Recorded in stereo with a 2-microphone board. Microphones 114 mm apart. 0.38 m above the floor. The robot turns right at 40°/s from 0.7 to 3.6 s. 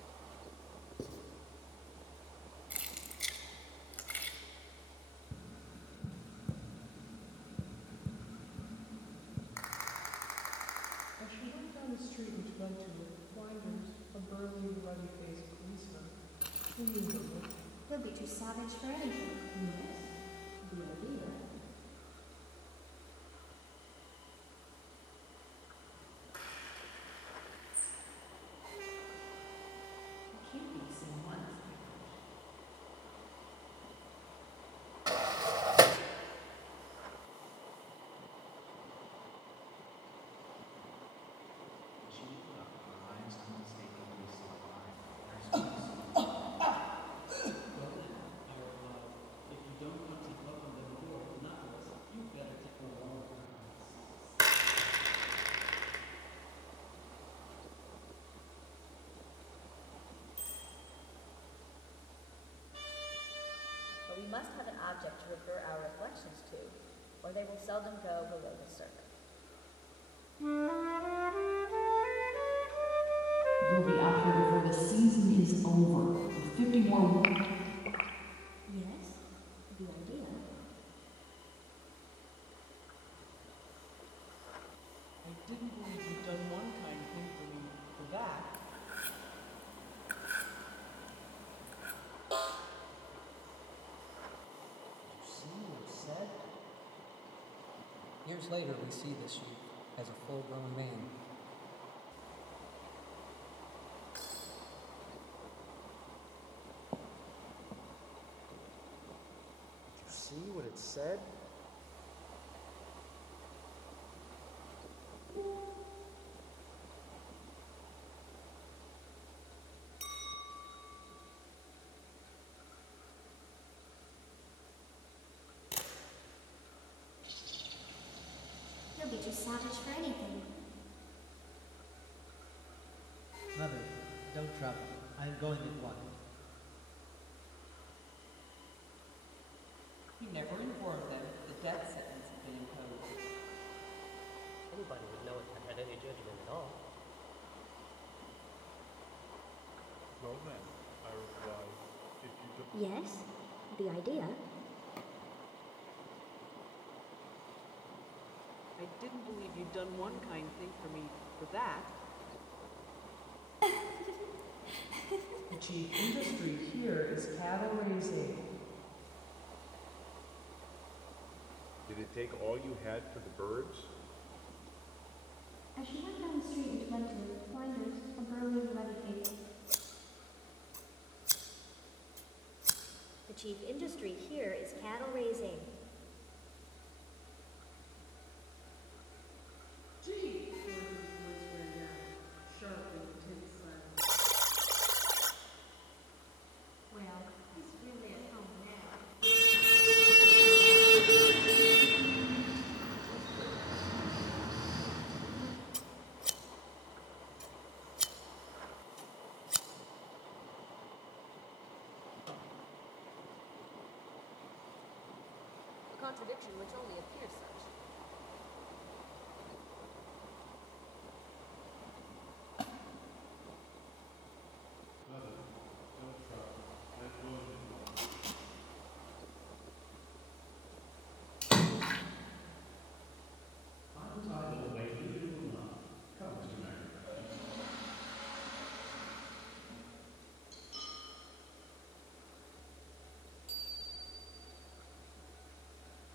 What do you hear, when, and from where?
1.0 s writing: 35° left (ahead or behind), 2.5 m; by 1.2 s 30° left (ahead or behind), 2.5 m
2.7 s keys jangling: 15° right (ahead or behind), 1.5 m; by 4.4 s 15° left (ahead or behind), 1.5 m
5.3 s tapping: 5° left (ahead or behind), 1.8 m
9.6 s a rattle: 25° left (ahead or behind), 2.5 m
11.2 s a woman speaking: 45° left (ahead or behind), 2 m
16.4 s a zipper: 5° right (ahead or behind), 1.8 m
17.9 s a woman speaking: 30° right (ahead or behind), 2.5 m
19.5 s a woman speaking: 65° right (ahead or behind), 5 m
26.3 s a rattle: 45° left (ahead or behind), 7 m
27.7 s a bird: 15° right (ahead or behind), 3 m
30.3 s a woman speaking: 75° left (ahead or behind), 7 m
35.1 s a sliding door: 35° right (ahead or behind), 0.6 m
42.0 s a man speaking: 10° left (ahead or behind), 4.5 m
45.5 s a shout: 60° right (ahead or behind), 2.5 m
47.8 s a man speaking: 65° left (ahead or behind), 5.5 m
52.8 s a man speaking: 70° left (ahead or behind), 7.5 m
54.4 s a rattle: 35° right (ahead or behind), 1.4 m
60.4 s a bicycle bell: 85° left, 9 m
62.7 s a trumpet: 65° right (ahead or behind), 3.5 m
64.1 s a woman speaking: 45° left (ahead or behind), 1.6 m
70.4 s a flute: 10° right (ahead or behind), 0.9 m
73.6 s a woman speaking: 65° left (ahead or behind), 3.5 m
77.2 s a gasp: 55° left (ahead or behind), 1.2 m
78.7 s a woman speaking: 70° right (ahead or behind), 3.5 m
85.2 s a woman speaking: 50° right (ahead or behind), 1.7 m
88.5 s cutlery clinking: 20° right (ahead or behind), 1.6 m
92.3 s a snare drum: 50° right (ahead or behind), 2 m
95.0 s a man speaking: 60° right (ahead or behind), 2.5 m
98.2 s a man speaking: 50° right (ahead or behind), 1.5 m
104.2 s breaking glass: 15° left (ahead or behind), 5.5 m
106.9 s footsteps: 50° right (ahead or behind), 0.9 m; by 110.9 s 85° left, 5.5 m
109.9 s a man speaking: 25° right (ahead or behind), 0.9 m
115.3 s a piano: 70° right (ahead or behind), 2.5 m
120.0 s a clink: 85° right, 6 m
125.7 s a camera shutter: 70° left (ahead or behind), 1.9 m
127.2 s a bird: 45° right (ahead or behind), 1.1 m
129.0 s a woman speaking: 35° left (ahead or behind), 4 m
133.6 s a man speaking: 40° right (ahead or behind), 1.7 m
140.2 s a woman speaking: 65° right (ahead or behind), 3 m
144.7 s a man speaking: 15° right (ahead or behind), 1.4 m
150.2 s a man speaking: 20° right (ahead or behind), 1.2 m
152.7 s a woman speaking: 10° right (ahead or behind), 0.9 m
155.0 s a pop: 10° left (ahead or behind), 1.1 m
158.8 s a woman speaking: 10° left (ahead or behind), 0.9 m
163.6 s a giggle: 80° right, 1.1 m
165.5 s a woman speaking: 40° left (ahead or behind), 2.5 m
171.9 s a man speaking: 15° right (ahead or behind), 0.9 m
175.8 s a woman speaking: 10° left (ahead or behind), 3 m
179.2 s scissors: 30° right (ahead or behind), 0.9 m
183.3 s a woman speaking: 5° right (ahead or behind), 1.3 m
190.0 s a woman speaking: 30° left (ahead or behind), 4.5 m
194.0 s a buzzer: 30° right (ahead or behind), 0.5 m
196.9 s a woman speaking: 25° left (ahead or behind), 4 m
199.2 s a car horn: 35° right (ahead or behind), 2 m
205.7 s scissors: 5° right (ahead or behind), 0.5 m
212.3 s a snare drum: 55° right (ahead or behind), 1.2 m
215.9 s a woman speaking: 30° right (ahead or behind), 0.8 m
222.6 s a splash: 55° left (ahead or behind), 1.6 m
225.1 s a man speaking: 85° left, 10 m
227.9 s tape being pulled: 65° right (ahead or behind), 1.3 m
231.4 s a splash: 10° left (ahead or behind), 0.8 m
233.9 s a man speaking: centre (ahead or behind), 9.5 m
236.9 s a toilet flushing: 35° right (ahead or behind), 6 m
240.5 s cutlery clinking: 65° left (ahead or behind), 7 m
243.5 s a bicycle bell: 65° right (ahead or behind), 9 m